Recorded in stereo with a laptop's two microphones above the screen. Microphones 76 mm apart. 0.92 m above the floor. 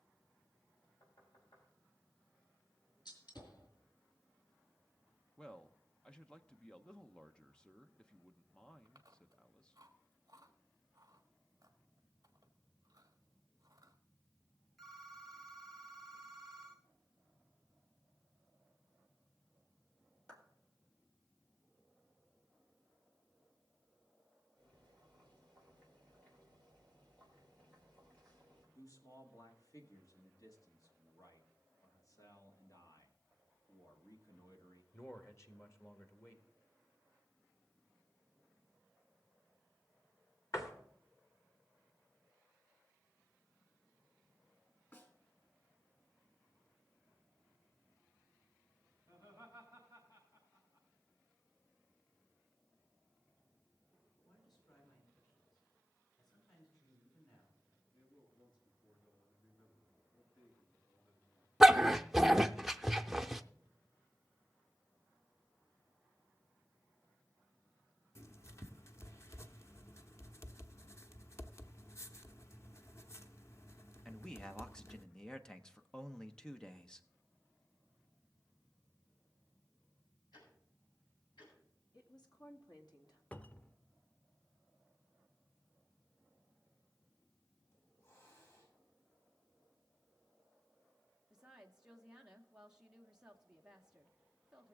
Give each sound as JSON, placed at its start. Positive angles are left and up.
{"t": 1.0, "sound": "knocking", "side_deg": 85, "distance_m": 5.0}
{"t": 3.0, "sound": "a gunshot", "side_deg": 75, "distance_m": 3.5}
{"t": 5.4, "sound": "a man speaking", "side_deg": 10, "distance_m": 0.6}
{"t": 8.8, "sound": "chewing", "side_deg": -50, "distance_m": 1.2}
{"t": 14.8, "sound": "a phone ringing", "side_deg": 0, "distance_m": 1.5}
{"t": 20.3, "sound": "a clap", "side_deg": 15, "distance_m": 1.9}
{"t": 24.6, "sound": "boiling", "side_deg": 15, "distance_m": 3.5}
{"t": 28.8, "sound": "a man speaking", "side_deg": 50, "distance_m": 1.8}
{"t": 34.9, "sound": "a man speaking", "side_deg": 40, "distance_m": 1.6}
{"t": 40.5, "sound": "a door slam", "side_deg": 50, "distance_m": 1.9}
{"t": 44.9, "sound": "a snare drum", "side_deg": 35, "distance_m": 3.5}
{"t": 49.1, "sound": "laughter", "side_deg": 60, "distance_m": 5.5}
{"t": 54.2, "sound": "a man speaking", "side_deg": 65, "distance_m": 8.0}
{"t": 57.9, "sound": "a man speaking", "side_deg": 80, "distance_m": 8.0}
{"t": 61.6, "sound": "a dog barking", "side_deg": -5, "distance_m": 0.6}
{"t": 68.2, "sound": "writing", "side_deg": 40, "distance_m": 1.0}
{"t": 74.0, "sound": "a man speaking", "side_deg": 10, "distance_m": 0.6}
{"t": 80.3, "sound": "ticking", "side_deg": 80, "distance_m": 6.5}
{"t": 81.9, "sound": "a woman speaking", "side_deg": 65, "distance_m": 2.0}
{"t": 83.3, "sound": "a cupboard door", "side_deg": 20, "distance_m": 0.7}
{"t": 87.7, "sound": "a hiss", "side_deg": 45, "distance_m": 7.5}
{"t": 91.3, "sound": "a woman speaking", "side_deg": -10, "distance_m": 0.7}